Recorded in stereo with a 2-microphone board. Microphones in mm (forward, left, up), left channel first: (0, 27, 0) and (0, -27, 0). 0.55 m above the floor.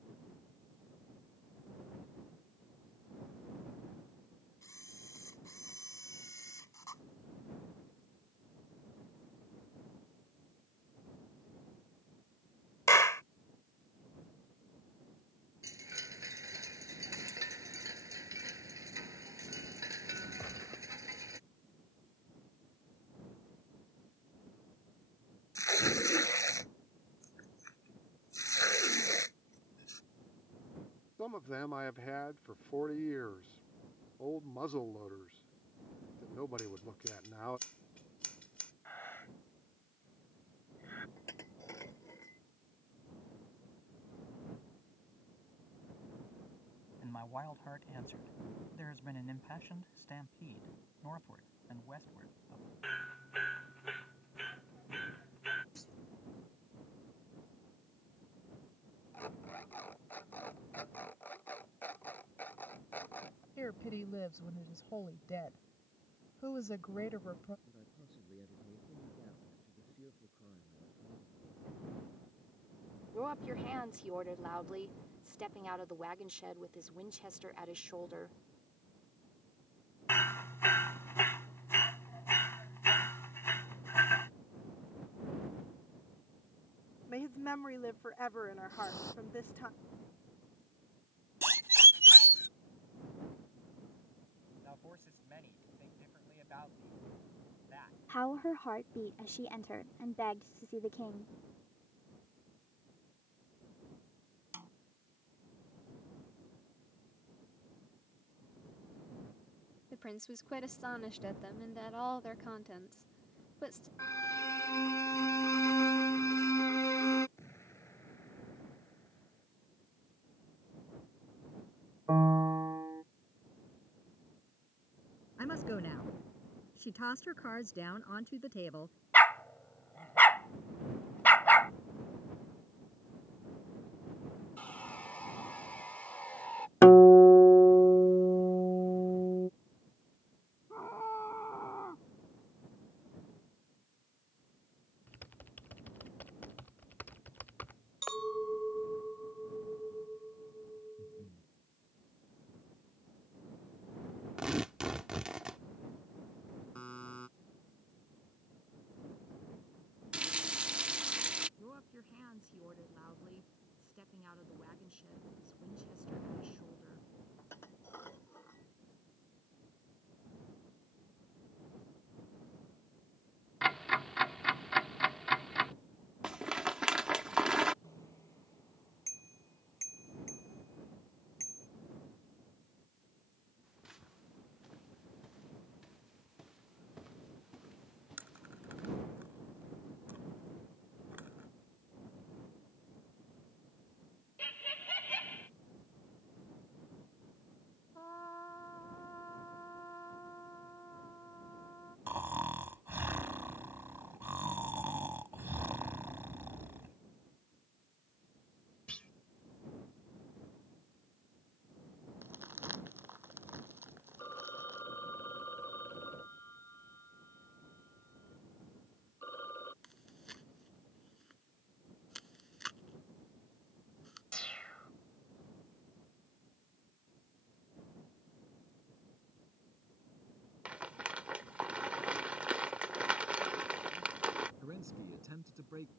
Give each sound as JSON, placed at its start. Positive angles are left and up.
{"t": 4.6, "sound": "a camera shutter", "side_deg": 75}
{"t": 12.9, "sound": "a clap", "side_deg": 70}
{"t": 15.6, "sound": "a chime", "side_deg": -85}
{"t": 20.4, "sound": "a gunshot", "side_deg": 55}
{"t": 25.6, "sound": "tearing paper", "side_deg": 80}
{"t": 31.2, "sound": "a man speaking", "side_deg": 25}
{"t": 36.6, "sound": "scissors", "side_deg": 25}
{"t": 38.9, "sound": "breathing", "side_deg": 45}
{"t": 41.2, "sound": "dishes clattering", "side_deg": 70}
{"t": 47.0, "sound": "a man speaking", "side_deg": 45}
{"t": 52.8, "sound": "hammering", "side_deg": 5}
{"t": 55.8, "sound": "a clunk", "side_deg": 5}
{"t": 59.1, "sound": "an alarm clock", "side_deg": 35}
{"t": 63.6, "sound": "a woman speaking", "side_deg": 65}
{"t": 67.7, "sound": "a man speaking", "side_deg": 0}
{"t": 73.1, "sound": "a woman speaking", "side_deg": -20}
{"t": 80.1, "sound": "hammering", "side_deg": 50}
{"t": 87.1, "sound": "a woman speaking", "side_deg": 40}
{"t": 88.7, "sound": "dripping", "side_deg": 70}
{"t": 91.4, "sound": "a siren", "side_deg": -50}
{"t": 94.6, "sound": "a man speaking", "side_deg": -45}
{"t": 98.1, "sound": "a woman speaking", "side_deg": 50}
{"t": 104.5, "sound": "a snare drum", "side_deg": -45}
{"t": 109.9, "sound": "a woman speaking", "side_deg": 10}
{"t": 114.0, "sound": "a violin", "side_deg": 75}
{"t": 117.4, "sound": "an explosion", "side_deg": 60}
{"t": 122.1, "sound": "a piano", "side_deg": -60}
{"t": 125.4, "sound": "a woman speaking", "side_deg": 50}
{"t": 129.1, "sound": "a dog barking", "side_deg": 40}
{"t": 134.6, "sound": "sawing", "side_deg": 30}
{"t": 136.8, "sound": "a guitar", "side_deg": 45}
{"t": 140.7, "sound": "a scream", "side_deg": 50}
{"t": 145.1, "sound": "typing on a keyboard", "side_deg": 35}
{"t": 148.0, "sound": "a clink", "side_deg": 10}
{"t": 151.0, "sound": "breathing", "side_deg": 40}
{"t": 154.4, "sound": "tearing paper", "side_deg": -15}
{"t": 156.8, "sound": "a buzzer", "side_deg": 25}
{"t": 160.1, "sound": "a running tap", "side_deg": -20}
{"t": 161.6, "sound": "a woman speaking", "side_deg": -20}
{"t": 167.4, "sound": "dishes clattering", "side_deg": 50}
{"t": 173.6, "sound": "ticking", "side_deg": 5}
{"t": 176.2, "sound": "a rattle", "side_deg": -15}
{"t": 177.8, "sound": "a bicycle bell", "side_deg": 65}
{"t": 183.6, "sound": "footsteps", "side_deg": -10}
{"t": 188.2, "sound": "chewing", "side_deg": -40}
{"t": 194.4, "sound": "laughter", "side_deg": 35}
{"t": 197.9, "sound": "a trumpet", "side_deg": 60}
{"t": 202.1, "sound": "snoring", "side_deg": -45}
{"t": 208.9, "sound": "a clunk", "side_deg": 20}
{"t": 212.2, "sound": "crumpling", "side_deg": -45}
{"t": 214.2, "sound": "a phone ringing", "side_deg": 50}
{"t": 219.8, "sound": "chewing", "side_deg": 5}
{"t": 224.3, "sound": "a whoosh", "side_deg": 20}
{"t": 230.7, "sound": "a rattle", "side_deg": -25}
{"t": 234.6, "sound": "a man speaking", "side_deg": -80}